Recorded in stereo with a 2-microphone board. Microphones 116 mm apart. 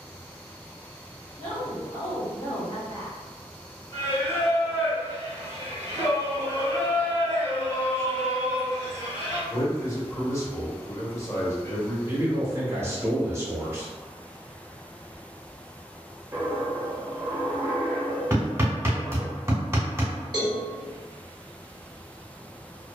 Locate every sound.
1.4 s a woman speaking: 55° left (ahead or behind), 1.5 m
3.9 s singing: 45° left (ahead or behind), 1.9 m
9.5 s a man speaking: 25° left (ahead or behind), 0.8 m
12.1 s a man speaking: 20° right (ahead or behind), 0.7 m
16.3 s a dropped coin: 25° right (ahead or behind), 0.7 m
18.3 s hammering: 25° right (ahead or behind), 0.9 m
20.3 s a cowbell: 35° right (ahead or behind), 0.8 m